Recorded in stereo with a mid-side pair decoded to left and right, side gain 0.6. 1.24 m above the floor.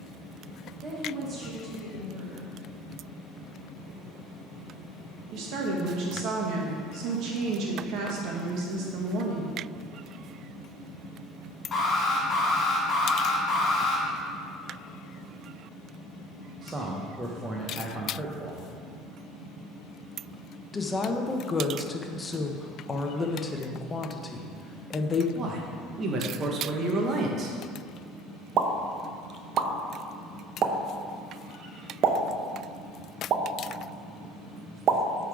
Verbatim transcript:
Then he went straight to the emperor. He started when she saw him. Some change had passed on him since the morning. Some were for an attack on Kirkwall. Desirable goods to consume are limited in quantity, and they... Why? We must forswear your alliance.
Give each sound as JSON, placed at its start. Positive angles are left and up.
{"t": 0.8, "sound": "a woman speaking", "azimuth_deg": -40, "distance_m": 2.0}
{"t": 5.3, "sound": "a woman speaking", "azimuth_deg": -65, "distance_m": 1.6}
{"t": 11.7, "sound": "an alarm", "azimuth_deg": 35, "distance_m": 2.5}
{"t": 16.6, "sound": "a man speaking", "azimuth_deg": -25, "distance_m": 0.9}
{"t": 20.7, "sound": "a woman speaking", "azimuth_deg": 20, "distance_m": 0.9}
{"t": 25.4, "sound": "a man speaking", "azimuth_deg": -45, "distance_m": 1.2}
{"t": 28.6, "sound": "a pop", "azimuth_deg": -55, "distance_m": 0.7}